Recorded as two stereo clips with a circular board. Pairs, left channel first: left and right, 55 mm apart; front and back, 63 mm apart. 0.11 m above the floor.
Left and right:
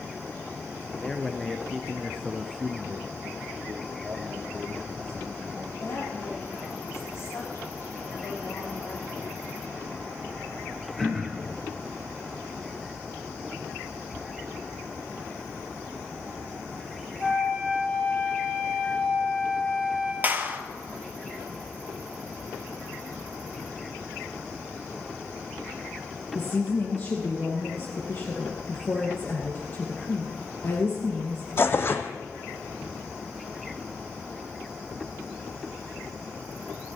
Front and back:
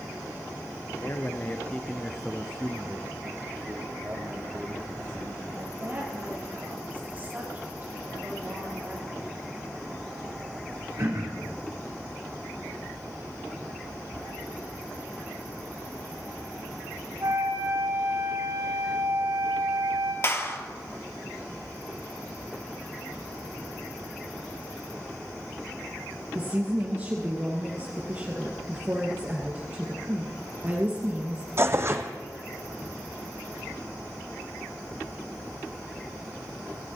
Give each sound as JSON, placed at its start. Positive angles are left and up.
{"t": 0.9, "sound": "a man speaking", "azimuth_deg": 20, "distance_m": 1.6}
{"t": 5.8, "sound": "a woman speaking", "azimuth_deg": 120, "distance_m": 6.0}
{"t": 11.0, "sound": "throat clearing", "azimuth_deg": 165, "distance_m": 6.0}
{"t": 17.2, "sound": "a flute", "azimuth_deg": 165, "distance_m": 8.0}
{"t": 20.2, "sound": "a clap", "azimuth_deg": -40, "distance_m": 1.7}
{"t": 26.4, "sound": "a woman speaking", "azimuth_deg": 125, "distance_m": 2.5}
{"t": 31.6, "sound": "tearing paper", "azimuth_deg": 135, "distance_m": 1.1}